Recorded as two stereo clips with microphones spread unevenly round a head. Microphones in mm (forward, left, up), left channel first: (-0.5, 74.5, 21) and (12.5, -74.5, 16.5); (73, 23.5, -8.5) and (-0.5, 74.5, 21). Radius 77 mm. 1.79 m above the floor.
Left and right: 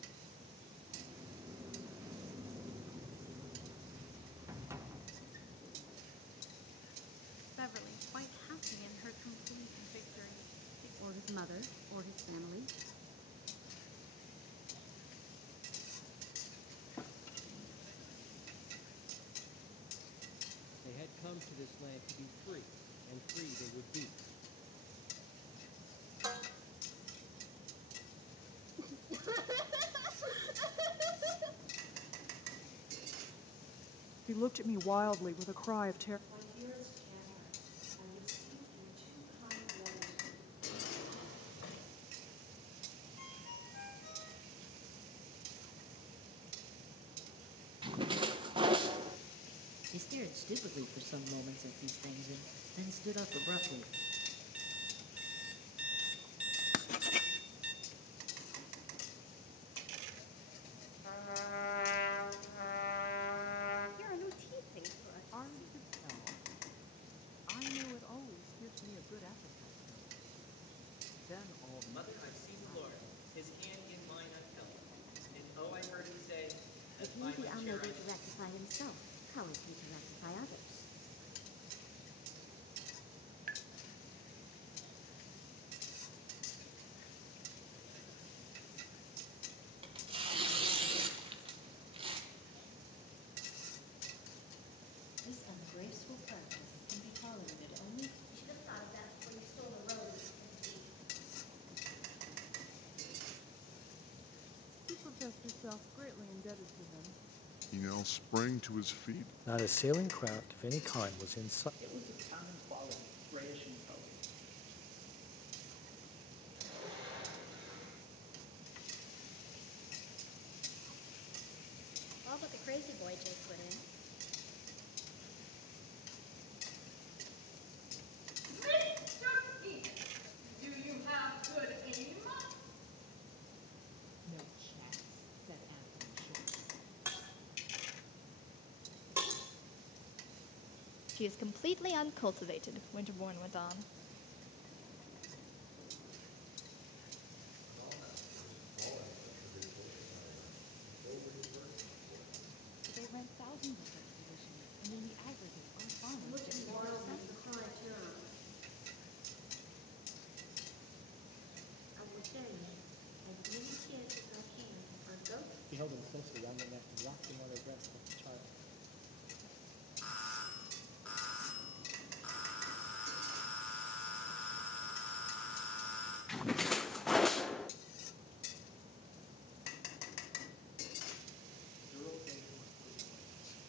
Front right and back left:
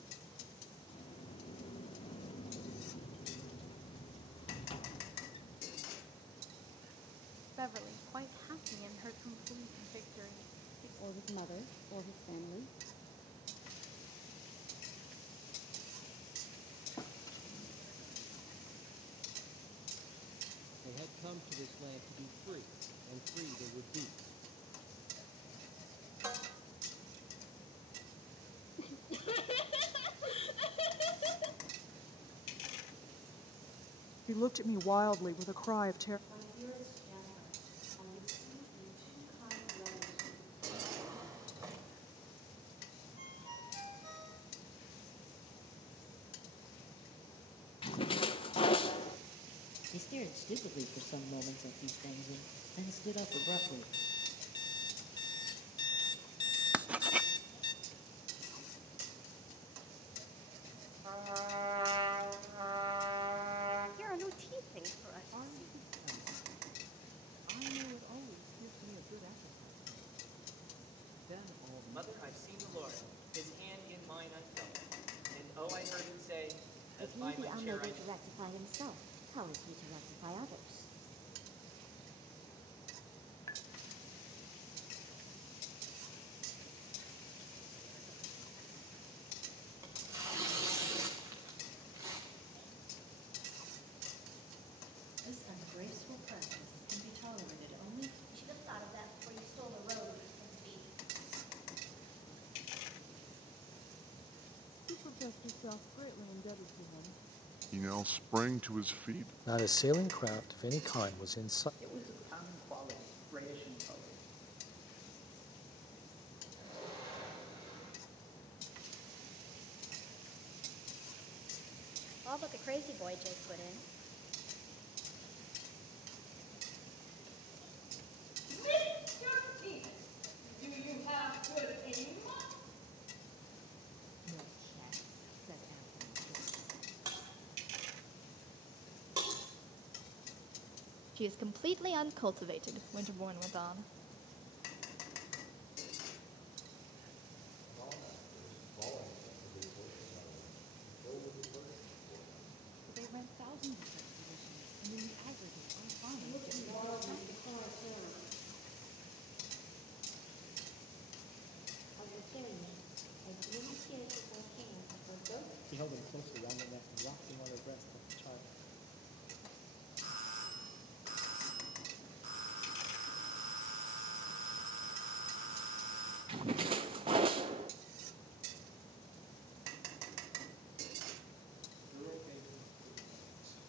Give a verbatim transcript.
Beverly, quite happy in her complete victory. Or his mother, or his family. They had come to this land to be free, and free they would be. He looked at me wildly with a cry of terror. My dearest Jennifer, I have sent you two kind letters. He stared stupidly for some moments at these things and then stood up abruptly. There are no tea things for us to see. I know it always gives me a good appetite. Then all Mother, I've seen the Lord, his hand in mine I felt. And oh, I heard him say, if he be unable to rectify himself, how is he to rectify others? This ungraceful practice can be tolerated only... You should have thought of that before you stole the rose, Timothy. He professed himself greatly indebted to him. He now sprang to his feet. Not a sailing craft of any kind was in sight. It was of common quality, grayish in color. All but the crazy boy Jake put in. Mister Penis, do you have good aim? No chance, said Anthony cheerfully. She is completely uncultivated, Winterbourne went on. They rent thousands of such positions, and in the aggregate, our farmers look at Marlowe with a cry of terror. Are you serious? I really hear the cocaine for a goat? He held him closely around the neck and rocked him on her breast like a child.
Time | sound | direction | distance
0.9 | a sliding door | 10° right | 0.9 m
7.6 | a woman speaking | 100° left | 1.4 m
11.0 | a woman speaking | 90° right | 0.5 m
17.0 | a drawer | 25° left | 1.9 m
20.8 | a man speaking | 135° left | 0.8 m
26.2 | dishes clattering | 155° right | 2 m
28.8 | laughter | 15° right | 0.7 m
34.3 | a woman speaking | 20° left | 0.7 m
36.3 | a woman speaking | 140° right | 6 m
40.6 | a drawer | 105° left | 4.5 m
43.2 | a ringtone | 110° left | 9.5 m
47.8 | a splash | 40° right | 1.0 m
49.9 | a man speaking | 65° right | 1.8 m
53.3 | an alarm clock | 5° right | 1.0 m
56.7 | writing | 95° left | 0.7 m
61.0 | a trumpet | 125° left | 2.5 m
64.0 | a woman speaking | 55° left | 2.0 m
65.3 | a woman speaking | 170° left | 0.9 m
71.9 | a man speaking | 90° left | 6 m
77.0 | a woman speaking | 120° left | 1.3 m
83.5 | tapping | 115° right | 0.8 m
89.7 | tearing paper | 145° right | 2.5 m
95.2 | a woman speaking | 150° left | 5 m
98.3 | a woman speaking | 125° left | 9.5 m
104.9 | a woman speaking | straight ahead | 0.6 m
107.7 | a man speaking | 75° left | 0.5 m
109.5 | a man speaking | 20° left | 0.6 m
111.8 | a man speaking | 140° right | 3 m
116.5 | a sliding door | 150° right | 9 m
122.2 | a woman speaking | 75° left | 1.7 m
128.5 | a shout | 80° right | 7 m
134.2 | a woman speaking | 150° right | 1.7 m
136.5 | a crack | 160° right | 4 m
141.2 | a woman speaking | 145° left | 0.6 m
147.7 | a man speaking | 100° right | 7 m
152.9 | a woman speaking | 150° left | 1.3 m
156.2 | a woman speaking | 85° right | 5.5 m
162.0 | a woman speaking | 100° right | 5 m
165.7 | a man speaking | 40° right | 2 m
170.0 | a doorbell | straight behind | 7 m
176.3 | a splash | 175° right | 0.9 m
181.8 | a man speaking | 165° left | 3.5 m